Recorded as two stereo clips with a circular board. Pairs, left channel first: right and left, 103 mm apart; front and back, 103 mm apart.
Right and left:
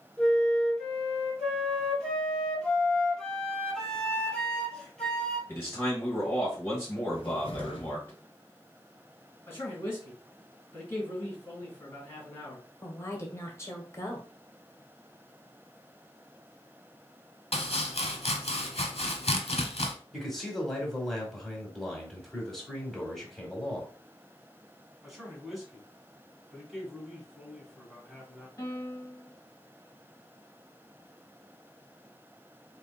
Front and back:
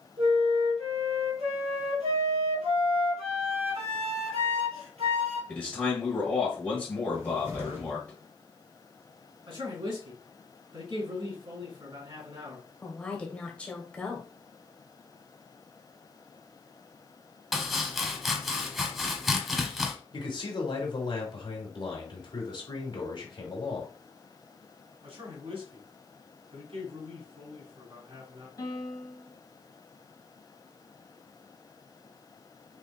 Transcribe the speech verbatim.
It is time we were off once more, Bob, I remarked. I tried whiskey, but it gave relief only for about half an hour. Oh, why did not Joe go? You could see the light of the lamp behind the blind and through the screen door as you came along. I tried whiskey, but it gave relief only for about half an hour.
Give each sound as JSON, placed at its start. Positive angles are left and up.
{"t": 0.2, "sound": "a flute", "azimuth_deg": -175, "distance_m": 2.0}
{"t": 5.5, "sound": "a man speaking", "azimuth_deg": -60, "distance_m": 1.7}
{"t": 7.1, "sound": "a cupboard door", "azimuth_deg": -120, "distance_m": 1.2}
{"t": 9.5, "sound": "a man speaking", "azimuth_deg": -155, "distance_m": 2.0}
{"t": 12.8, "sound": "a woman speaking", "azimuth_deg": -65, "distance_m": 1.1}
{"t": 17.5, "sound": "chopping", "azimuth_deg": -95, "distance_m": 0.9}
{"t": 20.1, "sound": "a man speaking", "azimuth_deg": 0, "distance_m": 1.5}
{"t": 25.0, "sound": "a man speaking", "azimuth_deg": 180, "distance_m": 2.0}
{"t": 28.6, "sound": "a piano", "azimuth_deg": -40, "distance_m": 1.1}